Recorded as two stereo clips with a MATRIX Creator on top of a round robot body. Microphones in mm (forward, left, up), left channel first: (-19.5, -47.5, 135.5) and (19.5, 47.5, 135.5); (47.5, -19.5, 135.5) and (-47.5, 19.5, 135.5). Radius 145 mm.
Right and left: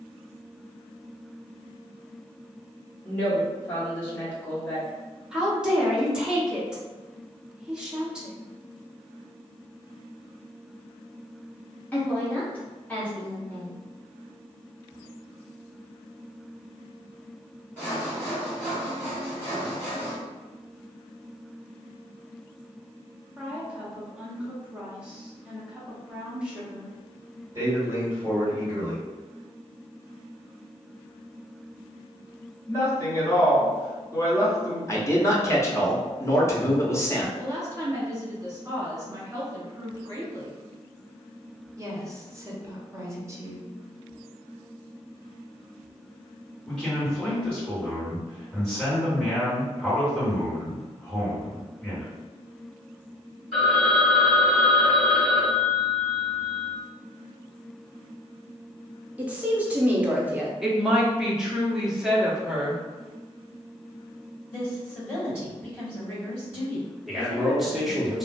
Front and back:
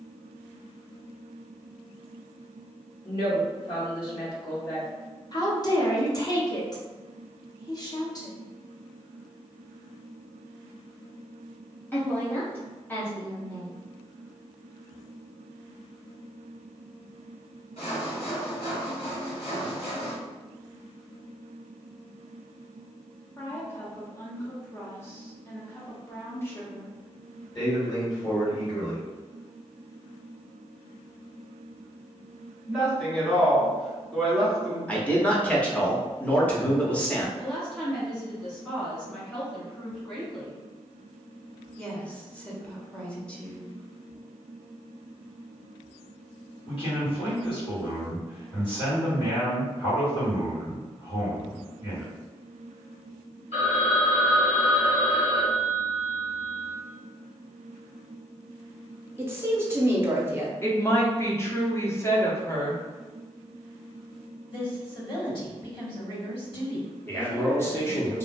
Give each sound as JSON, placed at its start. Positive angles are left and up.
{"t": 3.0, "sound": "a woman speaking", "azimuth_deg": -40, "distance_m": 1.8}
{"t": 5.3, "sound": "a woman speaking", "azimuth_deg": -10, "distance_m": 1.0}
{"t": 11.9, "sound": "a woman speaking", "azimuth_deg": -60, "distance_m": 0.9}
{"t": 17.8, "sound": "sawing", "azimuth_deg": -40, "distance_m": 1.5}
{"t": 23.4, "sound": "a woman speaking", "azimuth_deg": 0, "distance_m": 0.9}
{"t": 27.6, "sound": "a man speaking", "azimuth_deg": 10, "distance_m": 1.6}
{"t": 32.7, "sound": "a woman speaking", "azimuth_deg": -110, "distance_m": 1.3}
{"t": 34.9, "sound": "a man speaking", "azimuth_deg": -85, "distance_m": 0.9}
{"t": 37.4, "sound": "a woman speaking", "azimuth_deg": 55, "distance_m": 1.4}
{"t": 41.8, "sound": "a woman speaking", "azimuth_deg": 45, "distance_m": 0.9}
{"t": 46.7, "sound": "a man speaking", "azimuth_deg": -30, "distance_m": 1.9}
{"t": 53.5, "sound": "a phone ringing", "azimuth_deg": -20, "distance_m": 1.7}
{"t": 59.2, "sound": "a woman speaking", "azimuth_deg": 125, "distance_m": 0.8}
{"t": 60.6, "sound": "a woman speaking", "azimuth_deg": -10, "distance_m": 0.8}
{"t": 64.5, "sound": "a woman speaking", "azimuth_deg": -40, "distance_m": 1.8}
{"t": 67.1, "sound": "a man speaking", "azimuth_deg": -15, "distance_m": 1.0}